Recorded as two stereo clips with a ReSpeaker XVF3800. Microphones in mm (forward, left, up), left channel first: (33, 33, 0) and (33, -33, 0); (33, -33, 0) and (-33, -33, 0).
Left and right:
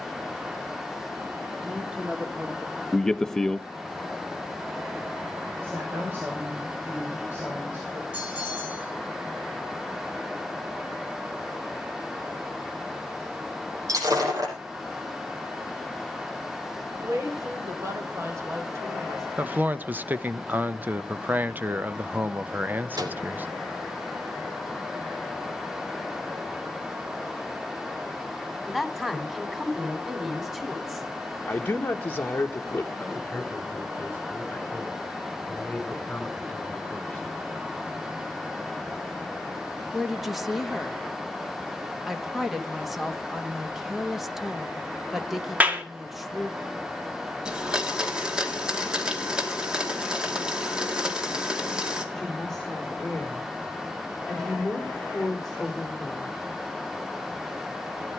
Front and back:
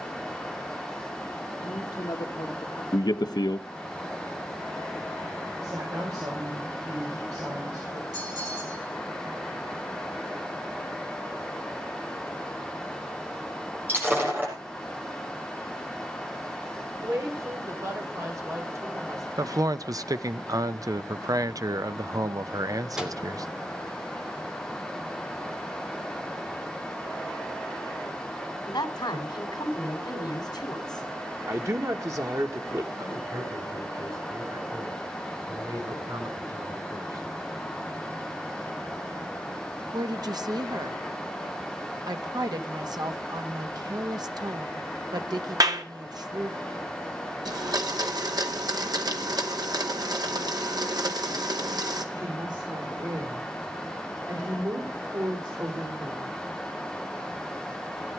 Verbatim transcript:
You get the feel. Now Florence was sticking on to the proprietor of the home of her ancestors. At that time, he accompanied Indians to us. I do not desire to put other purpose in the place of my home, and I made the promise to my first. Where did you see her? I prided myself on my careless tone, but Dickie gave me a shrewd one. He must have oil, and he moved towards the window.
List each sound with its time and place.
1.6 s a woman speaking: 15° right, 2.5 m
2.9 s a man speaking: 5° left, 0.7 m
5.6 s a woman speaking: 150° right, 5.5 m
8.1 s a bell: 165° right, 7 m
13.9 s breaking glass: 120° right, 8.5 m
17.0 s a woman speaking: 135° right, 5 m
19.4 s a man speaking: 150° right, 0.7 m
23.0 s a microwave: 100° right, 3 m
28.6 s a man speaking: 5° right, 2.5 m
31.5 s a man speaking: 150° left, 1.7 m
33.0 s a man speaking: 155° left, 5.5 m
39.9 s a woman speaking: 175° right, 1.5 m
45.6 s a clap: 155° right, 2 m
47.5 s a blender: 170° right, 2.5 m
52.1 s a woman speaking: 170° left, 4 m